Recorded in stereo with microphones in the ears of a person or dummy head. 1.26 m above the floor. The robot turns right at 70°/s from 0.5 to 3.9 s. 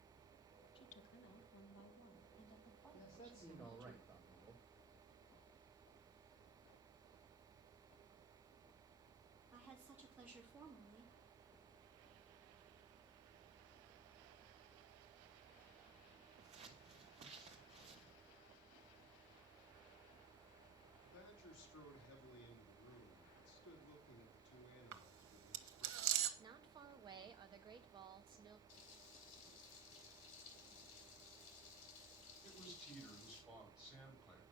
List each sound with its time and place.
0.8 s a woman speaking: 30° left, 1.5 m; by 3.9 s 110° right, 1.5 m
2.9 s a man speaking: 125° left, 1.6 m; by 4.6 s 165° right, 1.6 m
9.5 s a woman speaking: 5° right (ahead or behind), 2.5 m
16.4 s scissors: 35° right (ahead or behind), 1.5 m
21.0 s a man speaking: 70° left (ahead or behind), 3 m
24.9 s a camera shutter: 65° right (ahead or behind), 1.5 m
26.4 s a woman speaking: 25° right (ahead or behind), 1.2 m
28.7 s a running tap: 80° left, 4 m
32.4 s a man speaking: centre (ahead or behind), 6 m